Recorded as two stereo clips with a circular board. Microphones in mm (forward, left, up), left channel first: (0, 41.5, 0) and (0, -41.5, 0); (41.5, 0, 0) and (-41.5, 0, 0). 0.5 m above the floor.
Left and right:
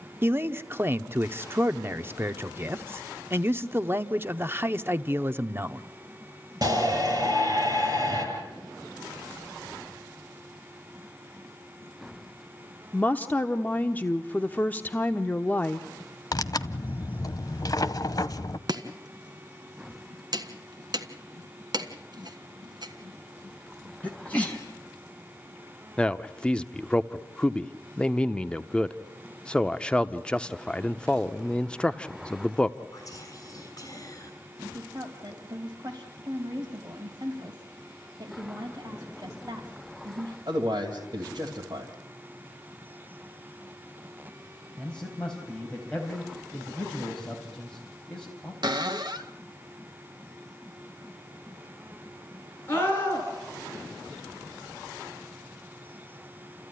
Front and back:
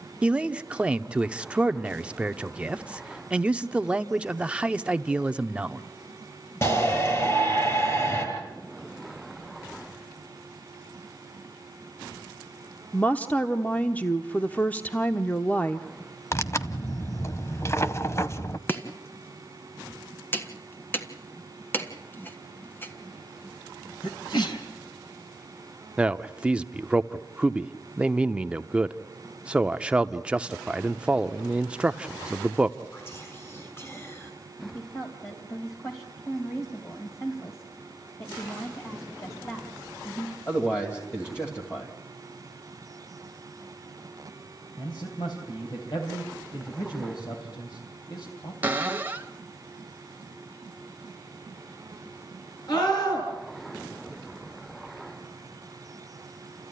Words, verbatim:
Elaine's claim to extraordinary spiritual gifts and uses the language of the highest idealism known. Must I remind you for the first time in your life Now, if these be Roper Ruby, they mean me no good, so I shall be justified in following the instructions of the book. He felt that though his questions were unreasonable and senseless, that he wanted to ask just that. Mm-hmm. Otherwise, it is justified. Hence it must be that every individual substance is opposite.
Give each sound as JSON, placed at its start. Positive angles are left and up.
{"t": 0.2, "sound": "a man speaking", "azimuth_deg": -115, "distance_m": 0.7}
{"t": 6.6, "sound": "a shout", "azimuth_deg": -50, "distance_m": 8.5}
{"t": 12.9, "sound": "a woman speaking", "azimuth_deg": 50, "distance_m": 0.7}
{"t": 16.3, "sound": "tearing paper", "azimuth_deg": 55, "distance_m": 0.7}
{"t": 18.7, "sound": "chopping", "azimuth_deg": -65, "distance_m": 1.5}
{"t": 24.0, "sound": "a sneeze", "azimuth_deg": 20, "distance_m": 3.5}
{"t": 26.0, "sound": "a man speaking", "azimuth_deg": 135, "distance_m": 0.6}
{"t": 32.9, "sound": "whispering", "azimuth_deg": 55, "distance_m": 3.0}
{"t": 34.6, "sound": "a woman speaking", "azimuth_deg": -50, "distance_m": 3.5}
{"t": 40.5, "sound": "a man speaking", "azimuth_deg": -60, "distance_m": 2.5}
{"t": 44.8, "sound": "a man speaking", "azimuth_deg": 10, "distance_m": 3.5}
{"t": 48.6, "sound": "a cupboard door", "azimuth_deg": -110, "distance_m": 1.2}
{"t": 52.7, "sound": "a scream", "azimuth_deg": 30, "distance_m": 6.0}